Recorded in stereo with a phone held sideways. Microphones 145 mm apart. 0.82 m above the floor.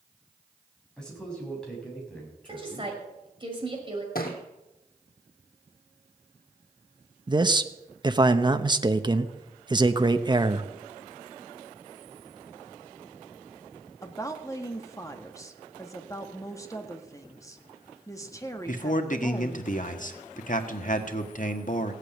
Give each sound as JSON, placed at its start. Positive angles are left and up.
{"t": 1.0, "sound": "a man speaking", "side_deg": 5, "distance_m": 7.0}
{"t": 2.5, "sound": "a woman speaking", "side_deg": -35, "distance_m": 5.0}
{"t": 4.2, "sound": "a thud", "side_deg": 75, "distance_m": 3.0}
{"t": 7.3, "sound": "a man speaking", "side_deg": -30, "distance_m": 0.8}
{"t": 14.0, "sound": "a woman speaking", "side_deg": 20, "distance_m": 1.5}
{"t": 18.7, "sound": "a man speaking", "side_deg": 60, "distance_m": 1.5}